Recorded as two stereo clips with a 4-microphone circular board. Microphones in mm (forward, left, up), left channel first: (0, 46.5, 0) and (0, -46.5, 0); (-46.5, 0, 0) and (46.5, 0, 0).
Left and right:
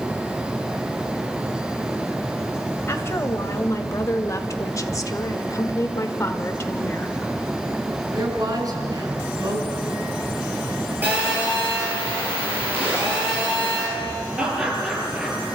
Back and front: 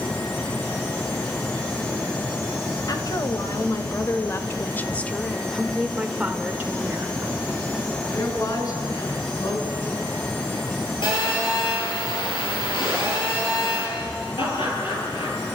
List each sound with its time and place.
2.9 s a woman speaking: 145° left, 1.9 m; by 7.3 s 35° left, 1.3 m
8.1 s a woman speaking: 135° right, 4.5 m
11.0 s a phone buzzing: 160° right, 10 m
14.4 s laughter: 170° right, 7 m